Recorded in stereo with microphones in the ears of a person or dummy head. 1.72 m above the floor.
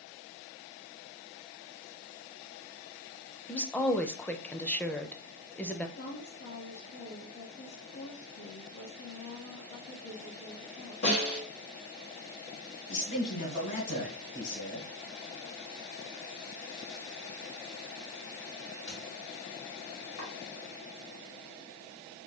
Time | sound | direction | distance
3.5 | a woman speaking | 5° left (ahead or behind) | 0.5 m
6.0 | a woman speaking | 80° left | 1.9 m
11.0 | a snare drum | 55° left (ahead or behind) | 2 m
12.9 | a man speaking | 60° left (ahead or behind) | 2 m
18.9 | a squeak | 60° left (ahead or behind) | 2 m
20.2 | a clink | 60° left (ahead or behind) | 2 m